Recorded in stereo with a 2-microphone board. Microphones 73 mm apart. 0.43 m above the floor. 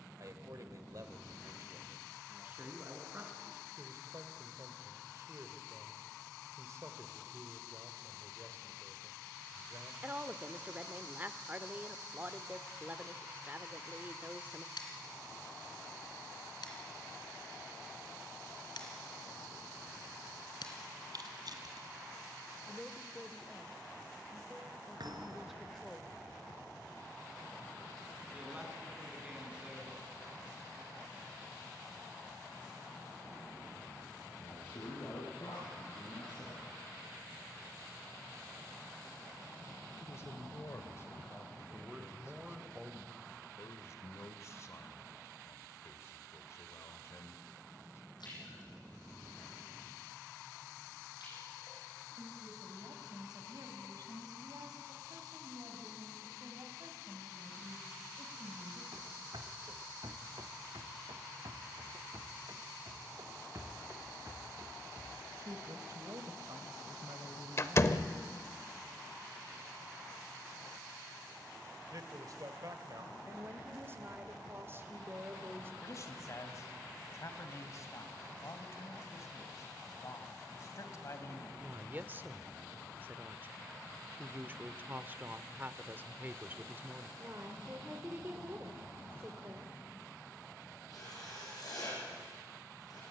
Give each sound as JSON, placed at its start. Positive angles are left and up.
{"t": 0.2, "sound": "a man speaking", "side_deg": -50, "distance_m": 1.8}
{"t": 2.3, "sound": "a man speaking", "side_deg": -30, "distance_m": 5.0}
{"t": 3.7, "sound": "a man speaking", "side_deg": -45, "distance_m": 1.9}
{"t": 10.0, "sound": "a woman speaking", "side_deg": -25, "distance_m": 0.9}
{"t": 14.8, "sound": "scissors", "side_deg": 75, "distance_m": 3.5}
{"t": 21.1, "sound": "crushing", "side_deg": -65, "distance_m": 1.6}
{"t": 22.7, "sound": "a woman speaking", "side_deg": -5, "distance_m": 1.3}
{"t": 25.0, "sound": "a thud", "side_deg": -65, "distance_m": 2.5}
{"t": 28.3, "sound": "a woman speaking", "side_deg": -15, "distance_m": 4.5}
{"t": 34.4, "sound": "a man speaking", "side_deg": 45, "distance_m": 6.5}
{"t": 40.0, "sound": "a man speaking", "side_deg": 40, "distance_m": 1.8}
{"t": 41.7, "sound": "a man speaking", "side_deg": -15, "distance_m": 1.7}
{"t": 43.6, "sound": "a man speaking", "side_deg": 40, "distance_m": 2.0}
{"t": 48.2, "sound": "a splash", "side_deg": 70, "distance_m": 9.0}
{"t": 52.2, "sound": "a woman speaking", "side_deg": -60, "distance_m": 2.5}
{"t": 58.9, "sound": "running footsteps", "side_deg": -75, "distance_m": 2.0}
{"t": 65.4, "sound": "a woman speaking", "side_deg": -55, "distance_m": 1.6}
{"t": 67.6, "sound": "a door slam", "side_deg": 40, "distance_m": 0.9}
{"t": 71.9, "sound": "a man speaking", "side_deg": -55, "distance_m": 1.4}
{"t": 73.3, "sound": "a woman speaking", "side_deg": -35, "distance_m": 1.7}
{"t": 75.8, "sound": "a man speaking", "side_deg": 45, "distance_m": 2.5}
{"t": 81.6, "sound": "a woman speaking", "side_deg": -30, "distance_m": 0.9}
{"t": 87.2, "sound": "a woman speaking", "side_deg": -35, "distance_m": 1.6}
{"t": 90.9, "sound": "writing", "side_deg": 55, "distance_m": 9.5}